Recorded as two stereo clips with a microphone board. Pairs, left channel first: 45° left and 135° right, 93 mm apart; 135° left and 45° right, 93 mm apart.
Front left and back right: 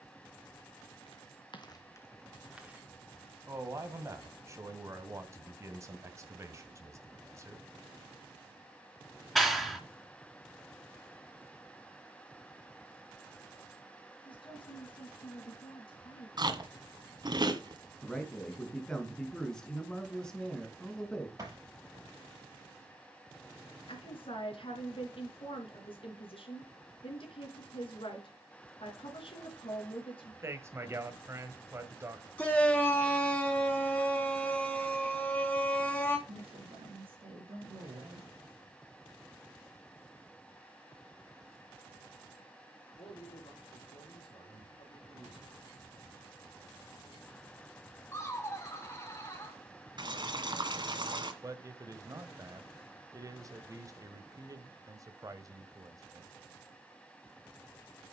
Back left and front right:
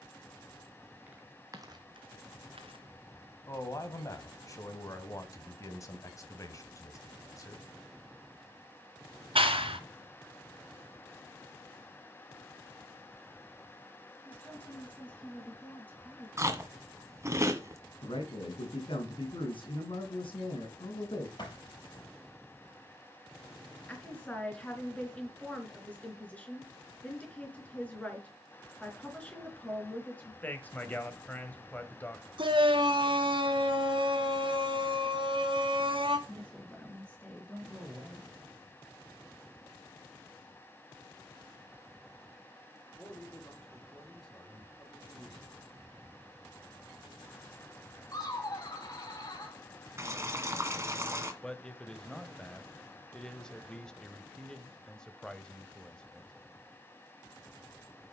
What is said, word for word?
Oh, I have a map showing where I want to begin some excavations, Mister Professor. The right leg would be found to be bruised in a marvelous manner all obey. Akenside, having been informed of this imposition, vindicated his right by publishing the poem with its... Thanks, my gallant friend, replied the doctor. Don't go away. But if it is not that, it is at least a repeated and surprising coincidence.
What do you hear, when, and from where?
1.1 s footsteps: 25° left, 1.8 m; by 2.9 s 65° right, 1.6 m
3.5 s a man speaking: 175° left, 2.0 m
9.3 s a clap: 45° right, 2.5 m
14.2 s a woman speaking: 60° left, 3.5 m
16.4 s chewing: 100° right, 1.5 m
18.0 s a man speaking: 125° left, 3 m
21.4 s a door slam: 175° left, 5.5 m
23.9 s a woman speaking: 60° left, 3.5 m
30.4 s a man speaking: 170° right, 1.5 m
32.4 s a shout: 25° right, 3 m
36.3 s a woman speaking: 150° right, 4.5 m
43.0 s a man speaking: 50° left, 4.5 m
48.1 s laughter: 100° left, 1.5 m
50.0 s boiling: 105° right, 1.7 m
51.4 s a man speaking: 150° right, 1.1 m